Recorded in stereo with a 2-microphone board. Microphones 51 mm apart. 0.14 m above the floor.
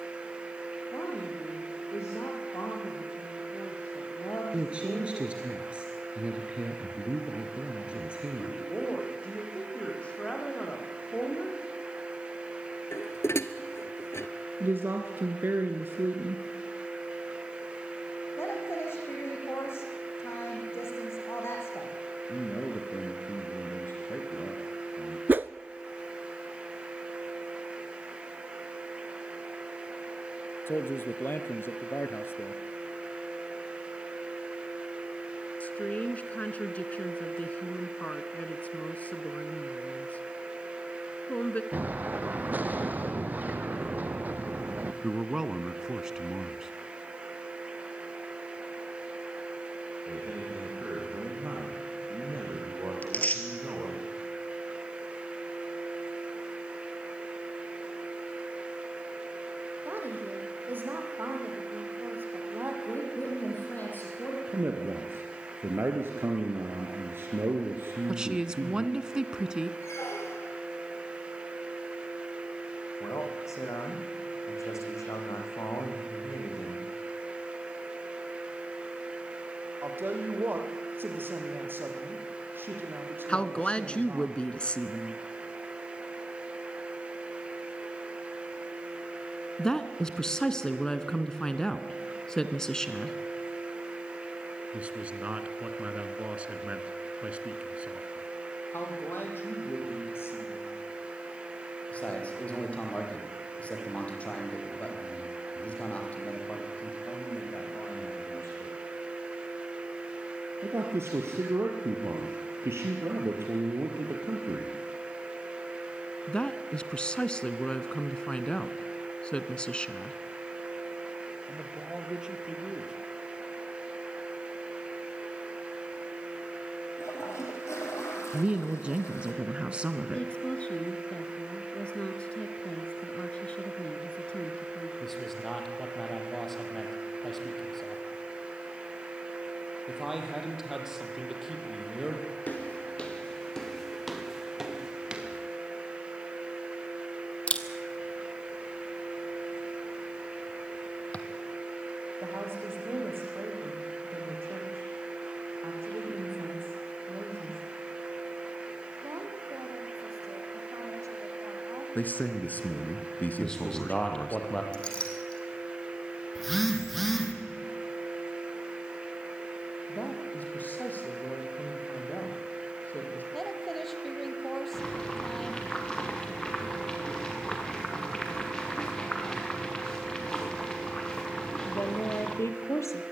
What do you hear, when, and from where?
0.9 s a woman speaking: 60° left (ahead or behind), 6 m
4.5 s a woman speaking: 20° right (ahead or behind), 2.5 m
8.4 s a woman speaking: 25° left (ahead or behind), 7.5 m
12.9 s dishes clattering: 55° left (ahead or behind), 1.4 m
14.6 s a woman speaking: 45° right (ahead or behind), 1.8 m
18.4 s a woman speaking: 50° left (ahead or behind), 7.5 m
22.3 s a man speaking: 45° left (ahead or behind), 2.5 m
25.3 s a whoosh: 35° right (ahead or behind), 0.5 m
30.7 s a man speaking: 50° left (ahead or behind), 1.7 m
35.6 s a woman speaking: 30° left (ahead or behind), 1.3 m
41.7 s an explosion: 35° right (ahead or behind), 1.7 m
45.0 s a man speaking: 10° right (ahead or behind), 1.0 m
50.1 s a man speaking: 40° right (ahead or behind), 8 m
53.0 s tearing paper: 30° left (ahead or behind), 3.5 m
59.9 s a woman speaking: 40° right (ahead or behind), 6.5 m
62.8 s a woman speaking: 40° left (ahead or behind), 6 m
64.5 s a man speaking: 45° right (ahead or behind), 2.5 m
68.1 s a woman speaking: 15° right (ahead or behind), 1.0 m
69.8 s a squeak: 60° left (ahead or behind), 3 m
73.0 s a man speaking: 80° left, 8 m
79.8 s a woman speaking: 45° right (ahead or behind), 5 m
83.3 s a woman speaking: 20° left (ahead or behind), 1.3 m
89.6 s a woman speaking: 15° left (ahead or behind), 1.4 m
94.7 s a man speaking: 25° right (ahead or behind), 1.8 m
98.7 s a woman speaking: 50° left (ahead or behind), 6 m
101.9 s a man speaking: 25° left (ahead or behind), 6.5 m
107.0 s a man speaking: 55° left (ahead or behind), 9 m
110.6 s a man speaking: 55° right (ahead or behind), 3.5 m
116.3 s a woman speaking: 20° left (ahead or behind), 1.1 m
121.5 s a man speaking: 15° right (ahead or behind), 3 m
127.0 s a toilet flushing: 70° left (ahead or behind), 4.5 m
128.3 s a woman speaking: 20° right (ahead or behind), 1.3 m
130.1 s a woman speaking: 25° left (ahead or behind), 1.5 m
135.0 s a man speaking: 5° left (ahead or behind), 5.5 m
139.9 s a man speaking: 10° right (ahead or behind), 5.5 m
142.5 s footsteps: 30° left (ahead or behind), 4 m; by 145.4 s 20° right (ahead or behind), 4.5 m
147.5 s a camera shutter: 25° left (ahead or behind), 2 m
152.2 s a woman speaking: 45° right (ahead or behind), 10 m
159.0 s a woman speaking: 75° right (ahead or behind), 5.5 m
161.9 s a man speaking: 35° left (ahead or behind), 1.8 m
163.4 s a man speaking: 15° left (ahead or behind), 6 m
164.7 s a clink: 20° left (ahead or behind), 4.5 m
166.3 s a phone buzzing: centre (ahead or behind), 4 m
169.9 s a woman speaking: 35° left (ahead or behind), 6 m
173.3 s a woman speaking: 5° left (ahead or behind), 4 m
174.7 s boiling: 15° left (ahead or behind), 5.5 m
181.7 s a woman speaking: 65° left (ahead or behind), 3.5 m